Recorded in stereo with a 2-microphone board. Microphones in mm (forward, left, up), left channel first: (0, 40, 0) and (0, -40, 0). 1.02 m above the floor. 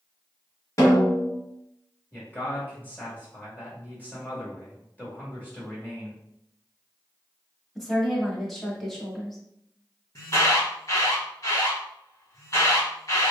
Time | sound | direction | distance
0.8 | a snare drum | 40° left (ahead or behind) | 1.7 m
2.1 | a man speaking | 25° left (ahead or behind) | 2.0 m
7.8 | a woman speaking | 5° left (ahead or behind) | 1.5 m
10.2 | an alarm | 45° left (ahead or behind) | 1.8 m